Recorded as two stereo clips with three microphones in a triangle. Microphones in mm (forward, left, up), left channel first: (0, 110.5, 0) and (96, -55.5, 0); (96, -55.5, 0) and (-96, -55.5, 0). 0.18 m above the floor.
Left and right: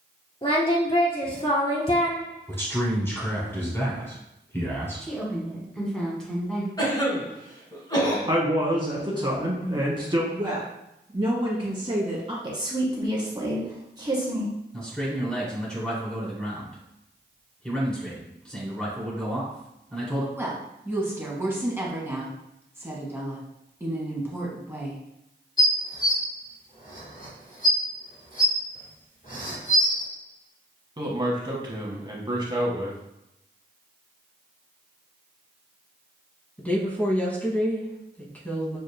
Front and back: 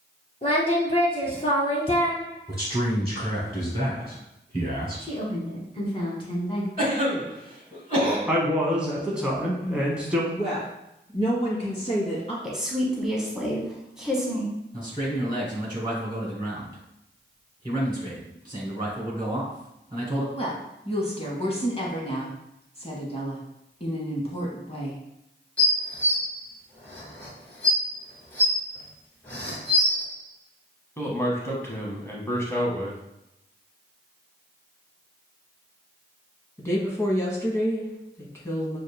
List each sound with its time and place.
0.4 s singing: 60° left, 1.2 m
2.5 s a man speaking: straight behind, 1.2 m
5.0 s a woman speaking: 35° left, 1.5 m
6.8 s a cough: 155° left, 1.6 m
8.3 s a man speaking: 100° right, 1.1 m
10.3 s a woman speaking: 25° right, 1.4 m
12.4 s a woman speaking: 95° right, 1.2 m
14.7 s a man speaking: 160° right, 1.2 m
20.4 s a woman speaking: 10° left, 1.2 m
25.6 s dishes clattering: 80° left, 1.7 m
31.0 s a man speaking: 55° right, 1.0 m
36.6 s a woman speaking: 50° left, 1.0 m